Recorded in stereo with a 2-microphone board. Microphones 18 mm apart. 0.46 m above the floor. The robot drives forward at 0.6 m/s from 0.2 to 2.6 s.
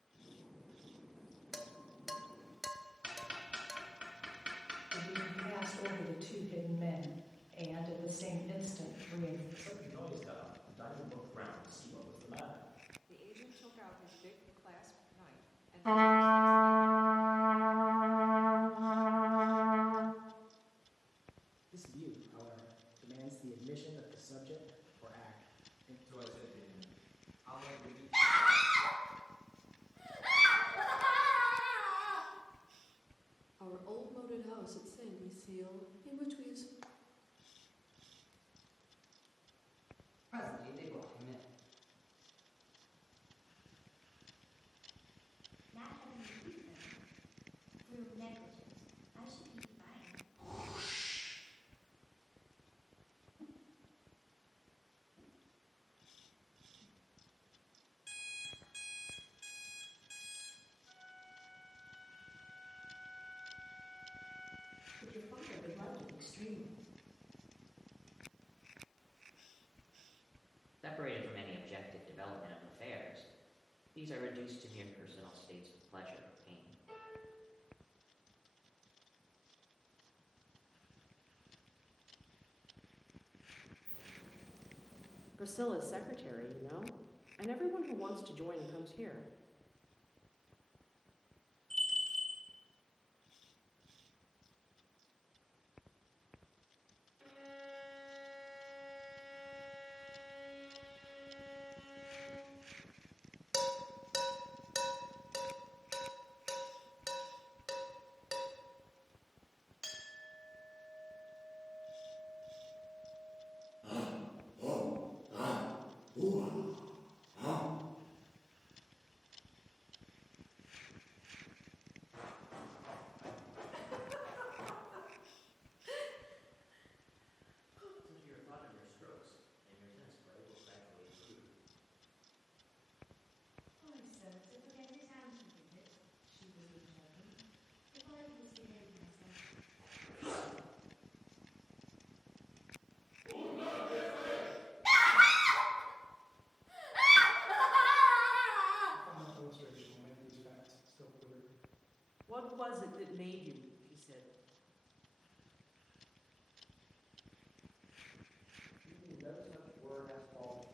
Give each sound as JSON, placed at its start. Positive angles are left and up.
{"t": 1.5, "sound": "dishes clattering", "side_deg": -5, "distance_m": 0.7}
{"t": 3.0, "sound": "ticking", "side_deg": -75, "distance_m": 1.6}
{"t": 4.9, "sound": "a woman speaking", "side_deg": 65, "distance_m": 1.8}
{"t": 9.5, "sound": "a man speaking", "side_deg": 60, "distance_m": 2.0}
{"t": 13.1, "sound": "a woman speaking", "side_deg": -25, "distance_m": 1.0}
{"t": 15.8, "sound": "a trumpet", "side_deg": -35, "distance_m": 0.7}
{"t": 21.7, "sound": "a man speaking", "side_deg": -35, "distance_m": 0.9}
{"t": 26.1, "sound": "a man speaking", "side_deg": -50, "distance_m": 2.5}
{"t": 28.1, "sound": "a scream", "side_deg": 25, "distance_m": 1.0}
{"t": 33.6, "sound": "a woman speaking", "side_deg": 15, "distance_m": 1.0}
{"t": 36.8, "sound": "frying", "side_deg": -55, "distance_m": 0.5}
{"t": 40.3, "sound": "a man speaking", "side_deg": 40, "distance_m": 2.5}
{"t": 45.7, "sound": "a woman speaking", "side_deg": 50, "distance_m": 2.5}
{"t": 50.4, "sound": "a whoosh", "side_deg": 0, "distance_m": 3.0}
{"t": 53.4, "sound": "a whoosh", "side_deg": 25, "distance_m": 0.8}
{"t": 58.1, "sound": "an alarm clock", "side_deg": 20, "distance_m": 1.1}
{"t": 60.9, "sound": "a flute", "side_deg": 60, "distance_m": 2.0}
{"t": 65.0, "sound": "a woman speaking", "side_deg": 65, "distance_m": 2.5}
{"t": 70.8, "sound": "a man speaking", "side_deg": -35, "distance_m": 1.0}
{"t": 76.9, "sound": "a piano", "side_deg": 10, "distance_m": 2.0}
{"t": 83.9, "sound": "a hiss", "side_deg": 35, "distance_m": 3.0}
{"t": 85.4, "sound": "a woman speaking", "side_deg": -5, "distance_m": 0.7}
{"t": 91.7, "sound": "a bell", "side_deg": 40, "distance_m": 1.8}
{"t": 97.2, "sound": "a violin", "side_deg": -25, "distance_m": 0.8}
{"t": 103.5, "sound": "dishes clattering", "side_deg": -15, "distance_m": 1.3}
{"t": 109.8, "sound": "a clink", "side_deg": -45, "distance_m": 1.4}
{"t": 113.8, "sound": "a shout", "side_deg": 15, "distance_m": 1.6}
{"t": 122.1, "sound": "running footsteps", "side_deg": 55, "distance_m": 3.0}
{"t": 123.7, "sound": "a giggle", "side_deg": -30, "distance_m": 1.6}
{"t": 128.0, "sound": "a man speaking", "side_deg": 25, "distance_m": 2.5}
{"t": 133.8, "sound": "a woman speaking", "side_deg": 60, "distance_m": 3.0}
{"t": 139.8, "sound": "a zipper", "side_deg": 5, "distance_m": 2.5}
{"t": 143.3, "sound": "a shout", "side_deg": 10, "distance_m": 0.8}
{"t": 144.8, "sound": "a scream", "side_deg": 5, "distance_m": 0.7}
{"t": 148.9, "sound": "a man speaking", "side_deg": -30, "distance_m": 1.8}
{"t": 152.3, "sound": "a woman speaking", "side_deg": -25, "distance_m": 1.1}
{"t": 158.8, "sound": "a man speaking", "side_deg": 50, "distance_m": 2.0}